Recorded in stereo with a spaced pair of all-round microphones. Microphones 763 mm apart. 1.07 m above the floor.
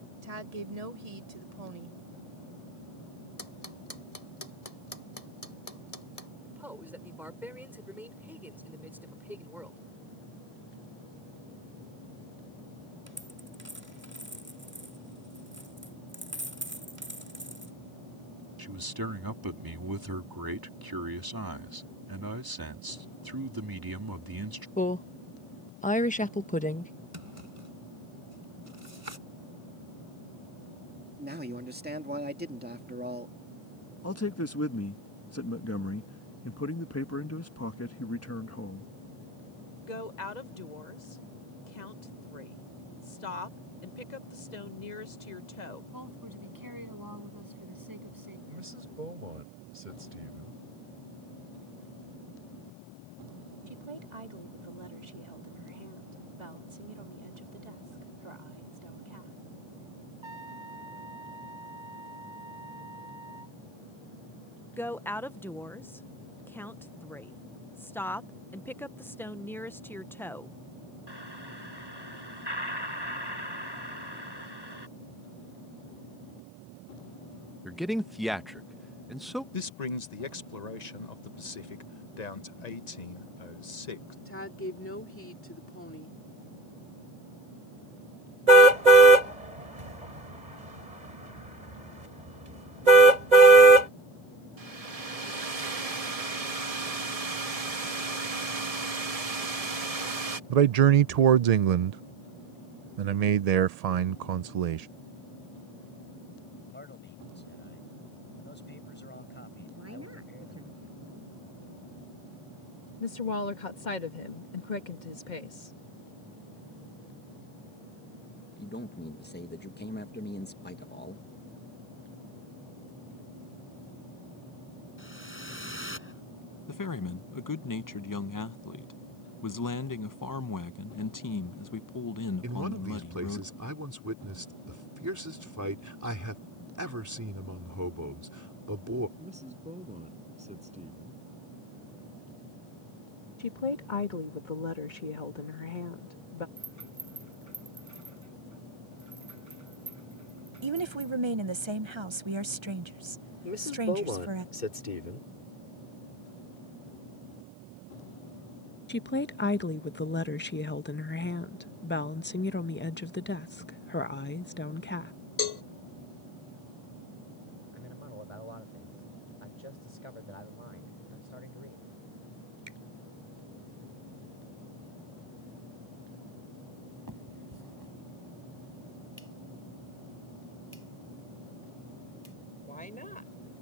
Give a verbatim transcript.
Todd gave no heed to the pony. Posed that the barbarians had remained pagans in the midst of a pagan world. She was staring up at me with her great, curious eyes, and I sensed, through the medium of the instrument... Four. Irish apple pudding. Now you understand why I didn't, after all. I'll take this with me, said Montgomery, and putting the paper into his pocket, he returned home. Go out of doors, count three, stop, and pick up the stone nearest to your toe. Both were to be carried along with us for the sake of safety. Missus Beaumont, said Stephen. She played idly with the letter she held in her hand, balancing it on the edge of the desk, her eyes downcast. Go out of doors, count three, stop, and pick up the stone nearest to your toe. You're getting theatric, and so this brings the exploration of the Pacific down to eighteen oh six. Todd gave no heed to the pony. But I journeyed towards England, and I made there find consolation. Bartleby, said I. Those papers are all copied. Why not? Mister Waller caught sight of him and quickened his pace. You don't mean to say that you came after me in spite of all? The ferryman, a good-natured young athlete, was landing a farm wagon and team as we pulled in in one of these places road. I once witnessed the fiercest fight I have ever seen among hobos. A boy... Missus Beaumont, said Stephen. She played idly with the letter she held in her hand. But even if we remain in the same house, we are strangers. Missus Strangers Beaumont, forever, said Stephen. She played idly with the letter she held in her hand, balancing it on the edge of the desk, her eyes downcast. I'm in a muddle about a lot of things. I've just discovered that I have a mind, and I'm starting to read. Why not?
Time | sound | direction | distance
0.2 | a woman speaking | 55° right (ahead or behind) | ?
3.4 | ticking | 50° left (ahead or behind) | ?
6.5 | a man speaking | centre (ahead or behind) | ?
13.1 | a dropped coin | 15° right (ahead or behind) | ?
18.6 | a man speaking | 30° right (ahead or behind) | ?
24.8 | a woman speaking | 10° left (ahead or behind) | ?
27.1 | a drawer | 45° right (ahead or behind) | ?
31.2 | a man speaking | 10° right (ahead or behind) | ?
34.0 | a man speaking | 20° left (ahead or behind) | ?
39.9 | a woman speaking | 65° left (ahead or behind) | ?
45.9 | a woman speaking | 25° right (ahead or behind) | ?
48.5 | a man speaking | 75° right (ahead or behind) | ?
53.7 | a woman speaking | 65° right (ahead or behind) | ?
60.2 | a trumpet | 35° right (ahead or behind) | ?
64.8 | a woman speaking | 5° left (ahead or behind) | ?
71.1 | an explosion | 30° right (ahead or behind) | ?
77.7 | a man speaking | centre (ahead or behind) | ?
79.5 | a man speaking | 60° left (ahead or behind) | ?
84.2 | a woman speaking | 15° left (ahead or behind) | ?
88.5 | a car horn | 65° right (ahead or behind) | ?
94.6 | a hair dryer | 50° right (ahead or behind) | ?
100.5 | a man speaking | 60° right (ahead or behind) | ?
106.7 | a man speaking | 15° left (ahead or behind) | ?
109.7 | a woman speaking | 20° right (ahead or behind) | ?
113.0 | a woman speaking | 75° left (ahead or behind) | ?
118.6 | a man speaking | 15° left (ahead or behind) | ?
125.0 | a whoosh | 15° left (ahead or behind) | ?
126.7 | a man speaking | 30° left (ahead or behind) | ?
132.4 | a man speaking | 25° right (ahead or behind) | ?
139.2 | a man speaking | 10° right (ahead or behind) | ?
143.4 | a woman speaking | 80° left | ?
146.6 | a rattle | 25° right (ahead or behind) | ?
150.6 | a woman speaking | 40° right (ahead or behind) | ?
153.4 | a man speaking | 80° left | ?
158.9 | a woman speaking | 15° left (ahead or behind) | ?
165.4 | a cowbell | 50° left (ahead or behind) | ?
167.7 | a man speaking | 45° left (ahead or behind) | ?
172.7 | a finger snap | 75° right (ahead or behind) | ?
177.1 | a finger snap | 25° right (ahead or behind) | ?
182.6 | a woman speaking | 10° left (ahead or behind) | ?